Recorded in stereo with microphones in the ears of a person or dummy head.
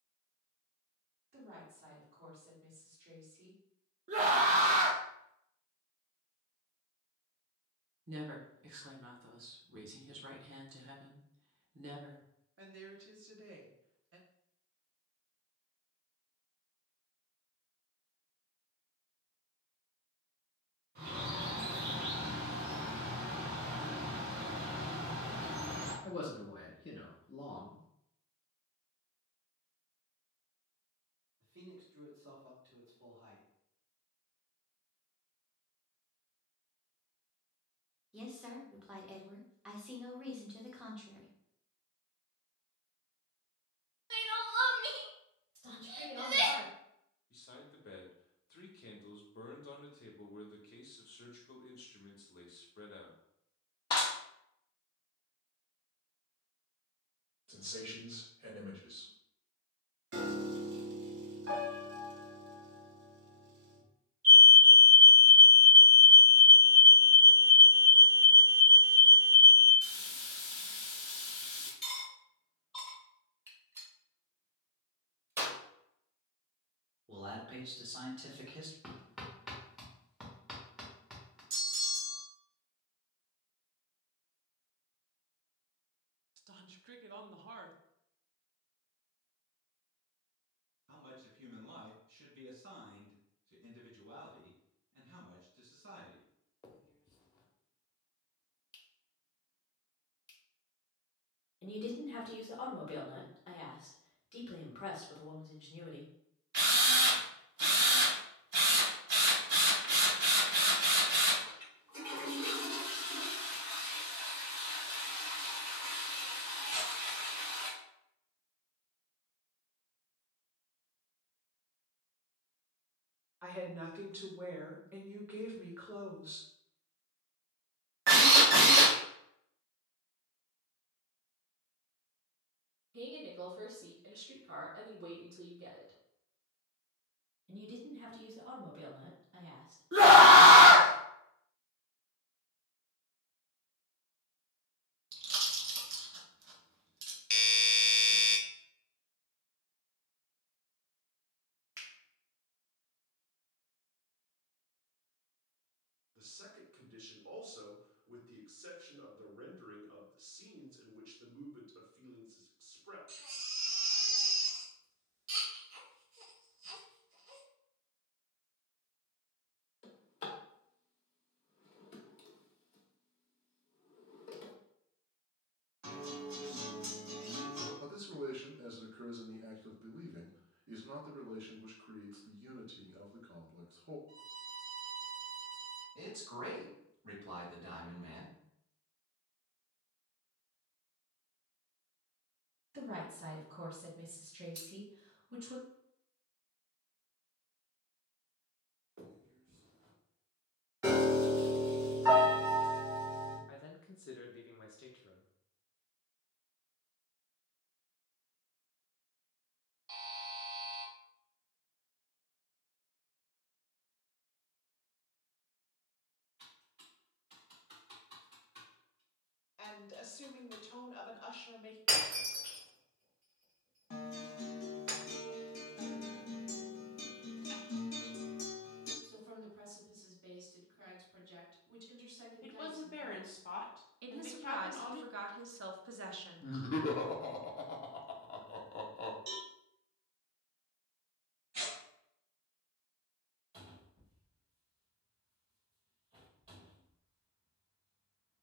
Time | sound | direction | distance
1.3 | a woman speaking | 55° right (ahead or behind) | 1.5 m
4.1 | a scream | 40° right (ahead or behind) | 0.6 m
8.1 | a woman speaking | 75° right (ahead or behind) | 1.1 m
12.6 | a woman speaking | 80° right | 0.9 m
20.9 | a bird | 55° right (ahead or behind) | 1.1 m
26.0 | a man speaking | 30° left (ahead or behind) | 0.7 m
31.4 | a man speaking | 70° right (ahead or behind) | 1.4 m
38.1 | a woman speaking | 5° right (ahead or behind) | 0.9 m
44.1 | crying | 35° right (ahead or behind) | 0.8 m
45.5 | a woman speaking | 50° right (ahead or behind) | 1.8 m
47.3 | a man speaking | 55° left (ahead or behind) | 0.9 m
53.9 | a clap | 30° left (ahead or behind) | 0.7 m
57.5 | a man speaking | 40° right (ahead or behind) | 1.5 m
60.1 | a piano | 65° right (ahead or behind) | 0.6 m
64.2 | a fire alarm | 40° right (ahead or behind) | 1.7 m
69.8 | frying | 70° left (ahead or behind) | 0.9 m
71.8 | cutlery clinking | centre (ahead or behind) | 0.9 m
73.5 | a gunshot | 15° right (ahead or behind) | 0.7 m
77.1 | a man speaking | 35° right (ahead or behind) | 1.1 m
78.8 | hammering | centre (ahead or behind) | 0.9 m
81.5 | a bell | 85° right | 1.5 m
86.4 | a woman speaking | 65° right (ahead or behind) | 0.5 m
90.9 | a man speaking | 70° right (ahead or behind) | 1.3 m
96.6 | a finger snap | 20° left (ahead or behind) | 0.7 m
101.6 | a woman speaking | 40° left (ahead or behind) | 1.1 m
106.5 | a drill | 60° right (ahead or behind) | 1.9 m
111.5 | a toilet flushing | 15° right (ahead or behind) | 1.3 m
116.7 | tearing paper | 50° right (ahead or behind) | 1.9 m
123.4 | a woman speaking | 10° right (ahead or behind) | 1.0 m
128.1 | a drill | 55° right (ahead or behind) | 0.8 m
132.9 | a woman speaking | 85° right | 1.7 m
137.5 | a woman speaking | 45° right (ahead or behind) | 1.9 m
139.9 | a scream | 75° right (ahead or behind) | 1.1 m
145.1 | a pop | 65° right (ahead or behind) | 1.1 m
147.3 | a doorbell | 5° left (ahead or behind) | 0.5 m
151.8 | a finger snap | 15° right (ahead or behind) | 0.8 m
156.2 | a man speaking | 80° right | 1.5 m
163.1 | a baby crying | 70° right (ahead or behind) | 1.2 m
169.8 | a drawer | 40° left (ahead or behind) | 0.8 m
175.8 | a guitar | 45° right (ahead or behind) | 1.8 m
177.8 | a man speaking | 65° right (ahead or behind) | 1.0 m
184.1 | a violin | 70° right (ahead or behind) | 1.4 m
185.9 | a man speaking | 40° right (ahead or behind) | 1.5 m
192.7 | a woman speaking | 50° right (ahead or behind) | 1.9 m
194.6 | scissors | 50° right (ahead or behind) | 1.8 m
199.0 | a finger snap | 65° right (ahead or behind) | 1.5 m
200.8 | a piano | 15° right (ahead or behind) | 1.0 m
203.5 | a man speaking | 65° left (ahead or behind) | 0.5 m
209.9 | a buzzer | 25° right (ahead or behind) | 0.7 m
216.4 | typing on a keyboard | 35° right (ahead or behind) | 1.5 m
219.6 | a woman speaking | 35° left (ahead or behind) | 0.8 m
221.9 | breaking glass | 65° right (ahead or behind) | 1.6 m
223.9 | a guitar | 45° left (ahead or behind) | 0.7 m
229.0 | a woman speaking | 80° right | 1.7 m
232.4 | a woman speaking | 50° left (ahead or behind) | 0.8 m
234.0 | a woman speaking | 70° right (ahead or behind) | 0.6 m
236.4 | laughter | 50° left (ahead or behind) | 0.8 m
239.3 | a cowbell | 75° right (ahead or behind) | 1.4 m
241.5 | tearing paper | 45° right (ahead or behind) | 1.8 m
243.5 | a cupboard door | 30° right (ahead or behind) | 1.5 m